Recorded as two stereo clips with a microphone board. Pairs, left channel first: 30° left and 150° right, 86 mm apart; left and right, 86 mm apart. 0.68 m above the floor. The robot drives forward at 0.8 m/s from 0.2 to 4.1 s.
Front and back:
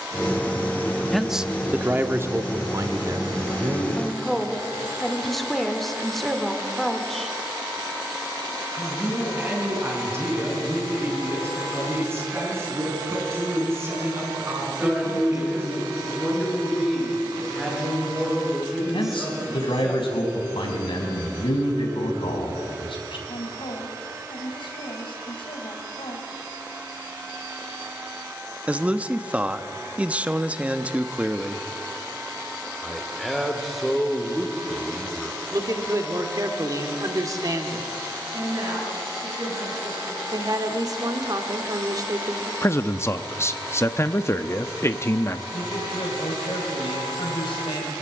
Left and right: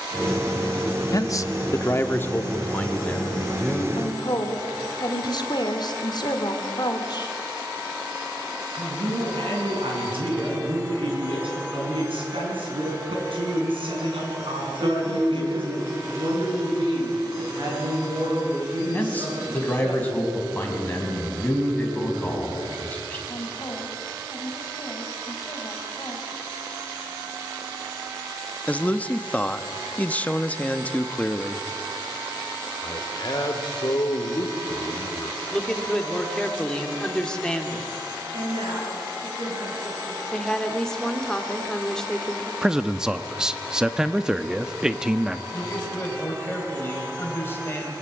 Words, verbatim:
Hence, the drivers hope you'll find it there. I'm told seventy squares can serve that fudge. Have you any idea with the risk of the expense we're putting in setting up our third building? What it will be as a moral treatment. Hence, the drivers hope of finding them in a beautiful call. I'm told seventy squares can serve that fudge. As Lucy thought, he'd shown his hand too clearly. I absolutely. Look into it more carefully, understand it. And now, they had at least one topic on which they could... President's Office, September thirtieth, eighteen ninety.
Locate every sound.
1.1 s a man speaking: 115° left, 0.9 m; by 3.8 s 165° left, 2.5 m
3.9 s a woman speaking: 115° left, 2.5 m; by 7.3 s 120° left, 2.5 m
8.7 s a man speaking: 90° right, 6 m
14.7 s a woman speaking: 65° right, 9.5 m
18.9 s a man speaking: 20° left, 5 m
23.3 s a woman speaking: 45° left, 5 m
28.7 s a man speaking: 150° left, 0.7 m
32.8 s a man speaking: 120° left, 1.7 m
35.5 s a man speaking: 170° left, 2 m
38.3 s a woman speaking: 105° right, 9 m
40.3 s a woman speaking: 175° left, 2.0 m
42.6 s a man speaking: 10° right, 0.6 m
45.5 s a man speaking: 30° left, 5 m